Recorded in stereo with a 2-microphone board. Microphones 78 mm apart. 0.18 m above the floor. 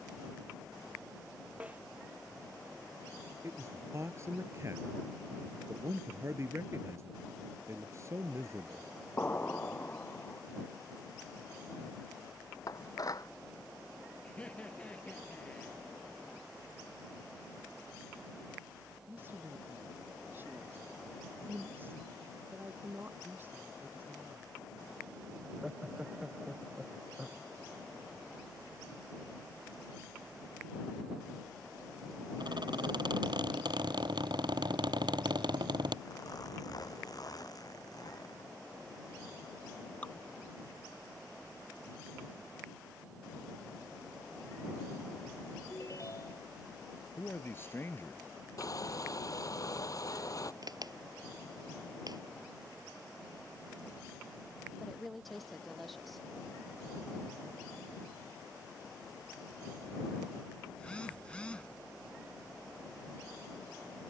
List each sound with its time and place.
1.6 s a snare drum: 20° right (ahead or behind)
3.4 s a man speaking: 40° right (ahead or behind)
9.2 s an explosion: 30° left (ahead or behind)
12.7 s dishes clattering: 55° left (ahead or behind)
14.2 s laughter: 15° left (ahead or behind)
19.1 s a woman speaking: 30° right (ahead or behind)
25.4 s laughter: 10° right (ahead or behind)
32.4 s a squeak: 80° right
36.0 s a zipper: 55° left (ahead or behind)
40.0 s dripping: 20° left (ahead or behind)
45.7 s a ringtone: 45° left (ahead or behind)
47.2 s a man speaking: 30° left (ahead or behind)
48.6 s crushing: 50° left (ahead or behind)
50.6 s a crack: 60° right (ahead or behind)
54.8 s a woman speaking: centre (ahead or behind)
60.7 s a phone buzzing: 15° left (ahead or behind)